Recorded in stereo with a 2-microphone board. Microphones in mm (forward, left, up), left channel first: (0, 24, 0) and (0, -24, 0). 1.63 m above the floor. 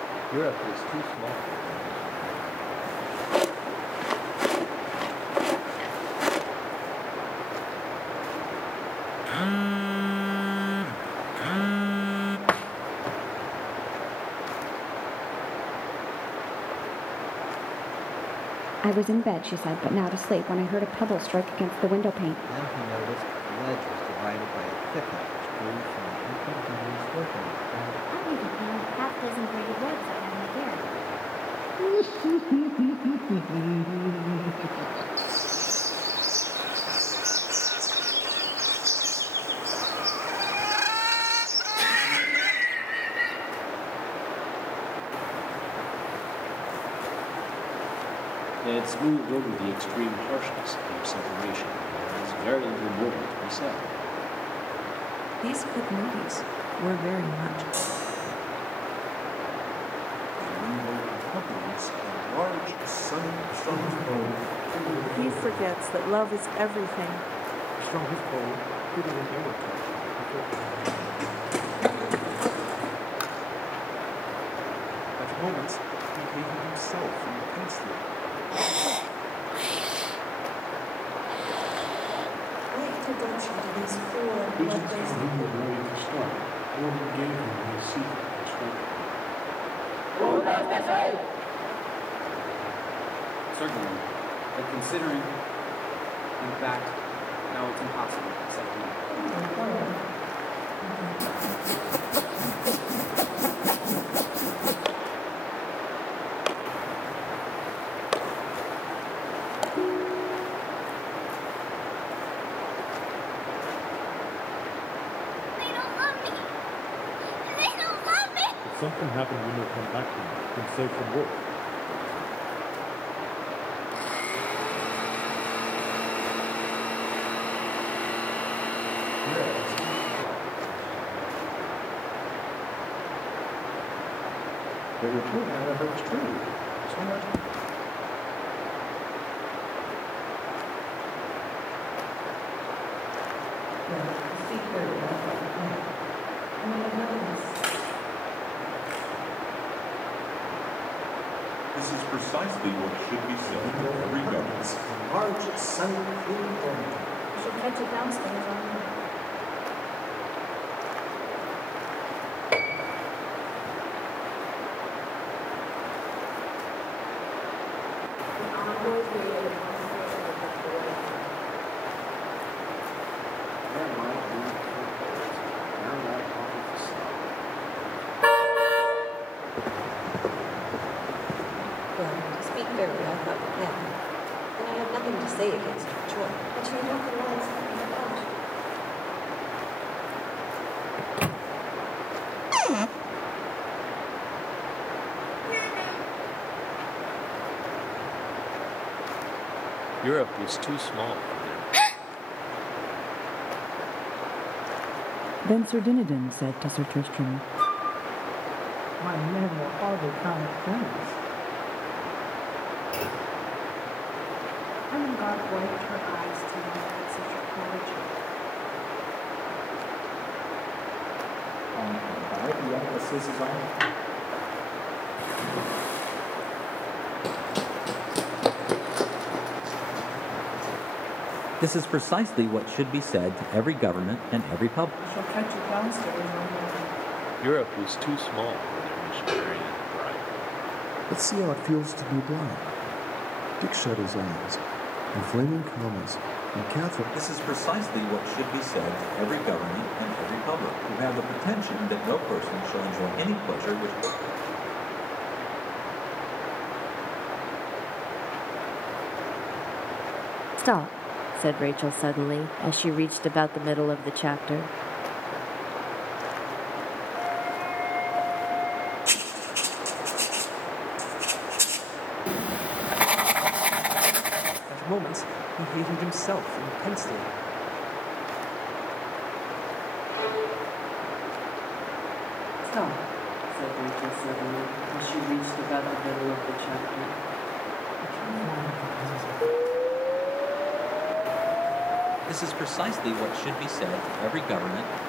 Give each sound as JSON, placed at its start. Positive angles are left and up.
{"t": 0.3, "sound": "a man speaking", "side_deg": 15, "distance_m": 1.2}
{"t": 2.9, "sound": "a drawer", "side_deg": -5, "distance_m": 1.2}
{"t": 9.3, "sound": "a phone buzzing", "side_deg": 5, "distance_m": 0.5}
{"t": 12.5, "sound": "a door slam", "side_deg": 30, "distance_m": 0.7}
{"t": 18.8, "sound": "a woman speaking", "side_deg": -30, "distance_m": 0.7}
{"t": 22.5, "sound": "a man speaking", "side_deg": -5, "distance_m": 1.0}
{"t": 26.5, "sound": "a man speaking", "side_deg": -60, "distance_m": 1.8}
{"t": 28.1, "sound": "a woman speaking", "side_deg": 45, "distance_m": 3.0}
{"t": 31.8, "sound": "laughter", "side_deg": 35, "distance_m": 1.3}
{"t": 35.2, "sound": "a bird", "side_deg": -75, "distance_m": 0.6}
{"t": 41.8, "sound": "laughter", "side_deg": -5, "distance_m": 6.0}
{"t": 48.6, "sound": "a man speaking", "side_deg": 15, "distance_m": 3.0}
{"t": 55.4, "sound": "a woman speaking", "side_deg": -10, "distance_m": 2.5}
{"t": 57.7, "sound": "a chime", "side_deg": -60, "distance_m": 4.0}
{"t": 60.4, "sound": "a man speaking", "side_deg": -60, "distance_m": 2.5}
{"t": 63.5, "sound": "a man speaking", "side_deg": 70, "distance_m": 8.0}
{"t": 65.1, "sound": "a woman speaking", "side_deg": -50, "distance_m": 0.8}
{"t": 67.8, "sound": "a man speaking", "side_deg": 40, "distance_m": 1.9}
{"t": 70.5, "sound": "running footsteps", "side_deg": -10, "distance_m": 6.0}
{"t": 73.2, "sound": "tapping", "side_deg": -30, "distance_m": 4.0}
{"t": 75.2, "sound": "a man speaking", "side_deg": -60, "distance_m": 1.7}
{"t": 78.5, "sound": "breathing", "side_deg": -20, "distance_m": 0.6}
{"t": 82.7, "sound": "a woman speaking", "side_deg": -75, "distance_m": 7.0}
{"t": 84.6, "sound": "a man speaking", "side_deg": -35, "distance_m": 4.0}
{"t": 90.2, "sound": "a shout", "side_deg": -35, "distance_m": 1.3}
{"t": 93.5, "sound": "a man speaking", "side_deg": 35, "distance_m": 3.0}
{"t": 99.1, "sound": "a woman speaking", "side_deg": 0, "distance_m": 7.5}
{"t": 101.2, "sound": "sawing", "side_deg": 75, "distance_m": 2.5}
{"t": 104.8, "sound": "chopping", "side_deg": -10, "distance_m": 2.5}
{"t": 109.8, "sound": "a ringtone", "side_deg": 60, "distance_m": 1.3}
{"t": 115.6, "sound": "crying", "side_deg": -35, "distance_m": 0.9}
{"t": 118.6, "sound": "a man speaking", "side_deg": 35, "distance_m": 1.1}
{"t": 123.9, "sound": "a blender", "side_deg": 35, "distance_m": 0.9}
{"t": 129.2, "sound": "a man speaking", "side_deg": -65, "distance_m": 8.5}
{"t": 135.0, "sound": "a man speaking", "side_deg": 10, "distance_m": 3.5}
{"t": 137.3, "sound": "tapping", "side_deg": -5, "distance_m": 0.9}
{"t": 143.9, "sound": "a woman speaking", "side_deg": -25, "distance_m": 6.5}
{"t": 147.6, "sound": "crushing", "side_deg": -20, "distance_m": 9.5}
{"t": 151.8, "sound": "a man speaking", "side_deg": -50, "distance_m": 4.0}
{"t": 153.4, "sound": "a man speaking", "side_deg": -65, "distance_m": 6.5}
{"t": 157.3, "sound": "a woman speaking", "side_deg": -55, "distance_m": 6.0}
{"t": 162.5, "sound": "a piano", "side_deg": -35, "distance_m": 1.9}
{"t": 168.4, "sound": "a woman speaking", "side_deg": 85, "distance_m": 8.0}
{"t": 173.7, "sound": "a man speaking", "side_deg": -25, "distance_m": 3.0}
{"t": 178.2, "sound": "a car horn", "side_deg": -30, "distance_m": 7.0}
{"t": 179.6, "sound": "footsteps", "side_deg": -25, "distance_m": 4.5}
{"t": 182.0, "sound": "a woman speaking", "side_deg": -25, "distance_m": 6.5}
{"t": 186.6, "sound": "a woman speaking", "side_deg": 25, "distance_m": 7.0}
{"t": 191.0, "sound": "a microwave", "side_deg": -30, "distance_m": 0.5}
{"t": 192.5, "sound": "a cupboard door", "side_deg": -15, "distance_m": 0.7}
{"t": 195.4, "sound": "a child speaking", "side_deg": 40, "distance_m": 2.0}
{"t": 200.0, "sound": "a man speaking", "side_deg": 5, "distance_m": 0.7}
{"t": 201.7, "sound": "a gasp", "side_deg": 30, "distance_m": 0.5}
{"t": 205.4, "sound": "a woman speaking", "side_deg": -35, "distance_m": 0.6}
{"t": 207.6, "sound": "a flute", "side_deg": 0, "distance_m": 5.5}
{"t": 209.0, "sound": "a man speaking", "side_deg": -60, "distance_m": 1.6}
{"t": 212.9, "sound": "a clunk", "side_deg": 20, "distance_m": 4.5}
{"t": 214.9, "sound": "a woman speaking", "side_deg": 60, "distance_m": 4.0}
{"t": 221.8, "sound": "a man speaking", "side_deg": 10, "distance_m": 3.0}
{"t": 223.8, "sound": "a squeak", "side_deg": 10, "distance_m": 1.2}
{"t": 225.2, "sound": "a splash", "side_deg": 45, "distance_m": 6.5}
{"t": 227.2, "sound": "running footsteps", "side_deg": 5, "distance_m": 2.0}
{"t": 231.6, "sound": "a man speaking", "side_deg": -55, "distance_m": 0.6}
{"t": 235.0, "sound": "a woman speaking", "side_deg": 50, "distance_m": 3.5}
{"t": 237.4, "sound": "a man speaking", "side_deg": 30, "distance_m": 0.8}
{"t": 239.3, "sound": "a snare drum", "side_deg": -10, "distance_m": 1.7}
{"t": 241.1, "sound": "a man speaking", "side_deg": -85, "distance_m": 1.2}
{"t": 247.1, "sound": "a man speaking", "side_deg": 75, "distance_m": 3.0}
{"t": 254.0, "sound": "a cowbell", "side_deg": -75, "distance_m": 1.6}
{"t": 260.6, "sound": "a woman speaking", "side_deg": 40, "distance_m": 0.6}
{"t": 267.1, "sound": "a flute", "side_deg": -30, "distance_m": 3.5}
{"t": 269.1, "sound": "writing", "side_deg": -65, "distance_m": 1.5}
{"t": 272.3, "sound": "writing", "side_deg": -30, "distance_m": 1.0}
{"t": 274.7, "sound": "a man speaking", "side_deg": 80, "distance_m": 1.7}
{"t": 280.1, "sound": "a violin", "side_deg": 80, "distance_m": 5.5}
{"t": 282.6, "sound": "a woman speaking", "side_deg": 45, "distance_m": 3.0}
{"t": 288.0, "sound": "a man speaking", "side_deg": -25, "distance_m": 6.5}
{"t": 289.4, "sound": "an explosion", "side_deg": 30, "distance_m": 1.5}
{"t": 292.3, "sound": "a man speaking", "side_deg": -15, "distance_m": 1.8}